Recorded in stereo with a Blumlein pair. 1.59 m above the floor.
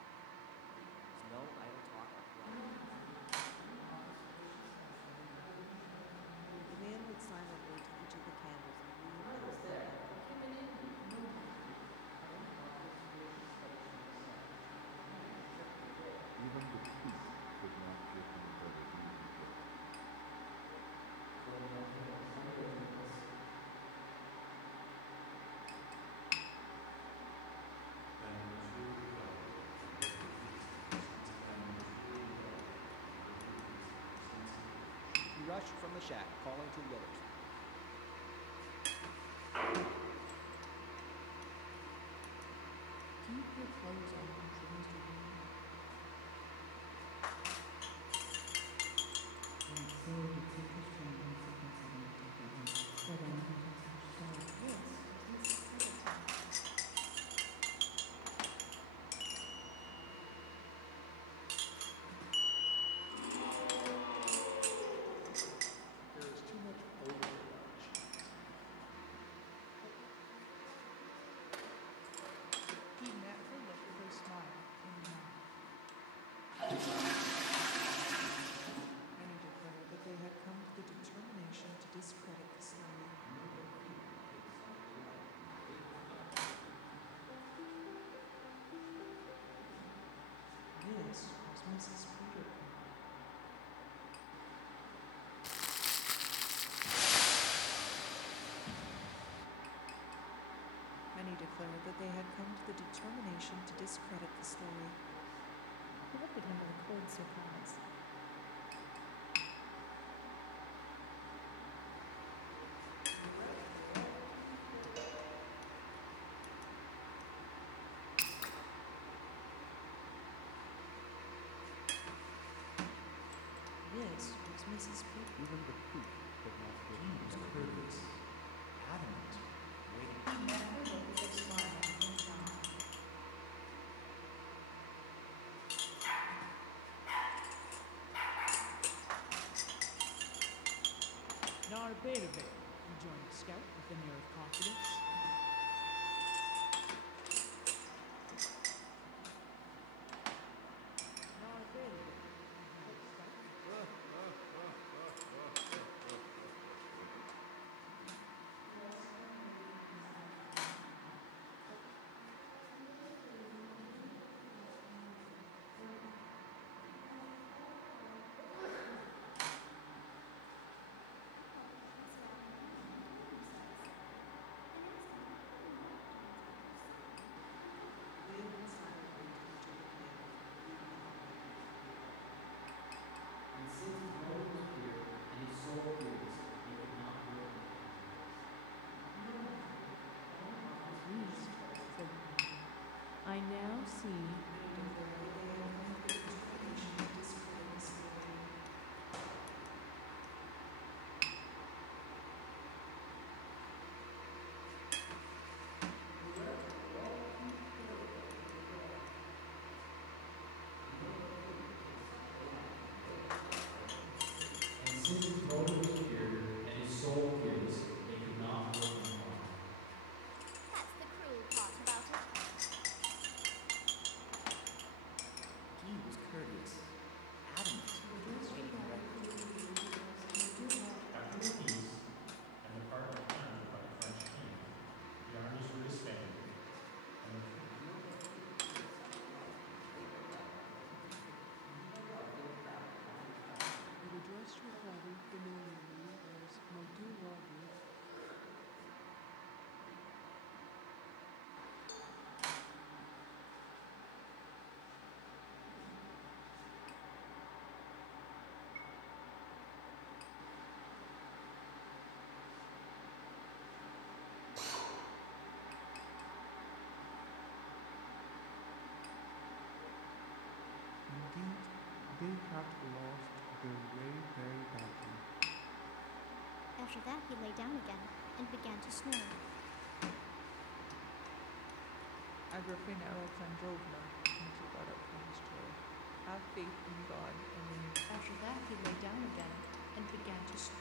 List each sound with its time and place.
1.0 s a man speaking: 35° right, 1.3 m
2.4 s a man speaking: 65° left, 5.5 m
5.3 s a woman speaking: 60° right, 3 m
6.7 s a woman speaking: 35° left, 1.0 m
9.2 s a man speaking: 40° right, 4.5 m
11.0 s a man speaking: 35° right, 2.5 m
16.4 s a man speaking: 55° right, 0.9 m
21.3 s a man speaking: 50° left, 4.5 m
28.2 s a man speaking: 20° right, 5 m
31.4 s a man speaking: 65° right, 3.5 m
35.4 s a man speaking: 10° right, 1.0 m
39.5 s a clunk: 5° right, 1.7 m
43.2 s a woman speaking: 10° left, 2 m
49.7 s a woman speaking: 5° right, 1.8 m
54.5 s a woman speaking: 60° right, 1.1 m
59.2 s a chime: straight ahead, 1.0 m
63.1 s a scream: 65° left, 1.3 m
66.1 s a man speaking: 30° left, 2.5 m
71.5 s a clink: 35° right, 2 m
73.0 s a woman speaking: 5° left, 1.0 m
76.5 s a toilet flushing: 10° right, 1.9 m
79.2 s a woman speaking: 20° left, 2 m
83.2 s a man speaking: 5° right, 4.5 m
87.3 s a piano: 25° left, 0.9 m
90.8 s a woman speaking: 55° left, 1.2 m
95.4 s crumpling: 25° left, 0.5 m
96.8 s breathing: 25° left, 0.6 m
101.1 s a woman speaking: 25° left, 0.6 m
106.1 s a woman speaking: 55° left, 0.7 m
113.1 s a woman speaking: 70° left, 1.4 m
115.0 s a cowbell: 30° right, 3 m
118.2 s scissors: 40° left, 1.3 m
123.8 s a woman speaking: 35° left, 1.1 m
125.4 s a man speaking: 40° left, 0.7 m
126.9 s a man speaking: 45° left, 1.3 m
130.3 s a woman speaking: 35° right, 3.5 m
136.0 s a dog barking: 35° left, 4.5 m
141.7 s a woman speaking: 25° left, 0.6 m
144.6 s a violin: 50° left, 3 m
151.4 s a woman speaking: 45° left, 0.9 m
153.7 s laughter: 60° right, 0.5 m
158.7 s a woman speaking: 70° left, 5 m
162.7 s a woman speaking: 55° right, 4 m
168.4 s a sneeze: 40° right, 2 m
171.4 s a woman speaking: 65° left, 1.1 m
178.2 s a woman speaking: 25° left, 4 m
183.5 s a man speaking: 10° right, 4.5 m
189.1 s a man speaking: 40° left, 7.5 m
190.8 s a woman speaking: 25° left, 0.9 m
194.5 s a woman speaking: 45° right, 4.5 m
199.1 s a gunshot: straight ahead, 3 m
206.1 s a woman speaking: 30° left, 3.5 m
210.8 s a man speaking: 60° right, 5.5 m
214.8 s a man speaking: 45° right, 6.5 m
220.7 s a woman speaking: 55° right, 0.6 m
225.8 s a man speaking: 25° left, 1.7 m
228.0 s a woman speaking: 20° left, 3.5 m
231.1 s a man speaking: 45° right, 7.5 m
237.7 s a man speaking: 10° left, 5.5 m
244.0 s a woman speaking: 5° right, 0.8 m
247.8 s a sneeze: 70° left, 7.5 m
251.9 s a cowbell: 70° left, 1.0 m
258.8 s a chime: 65° right, 0.7 m
264.6 s a drill: 35° right, 3.5 m
271.1 s a man speaking: 30° right, 0.7 m
276.8 s a woman speaking: 30° left, 0.5 m
282.5 s a woman speaking: straight ahead, 0.7 m
288.1 s a woman speaking: 45° left, 1.1 m